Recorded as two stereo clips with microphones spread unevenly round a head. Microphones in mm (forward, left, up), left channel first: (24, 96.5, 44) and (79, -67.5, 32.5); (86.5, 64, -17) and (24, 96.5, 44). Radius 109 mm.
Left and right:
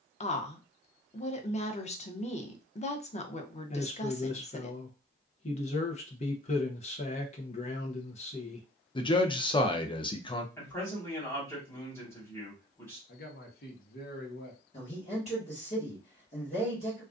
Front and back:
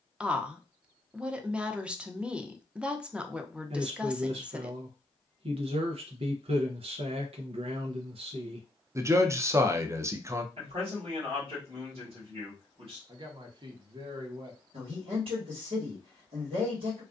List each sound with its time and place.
0.2 s a woman speaking: 60° left, 0.7 m
3.7 s a man speaking: 155° left, 0.5 m
8.9 s a man speaking: 60° left, 0.5 m
10.6 s a man speaking: 175° right, 1.4 m
13.1 s a man speaking: 110° left, 0.9 m
14.7 s a man speaking: 160° left, 1.3 m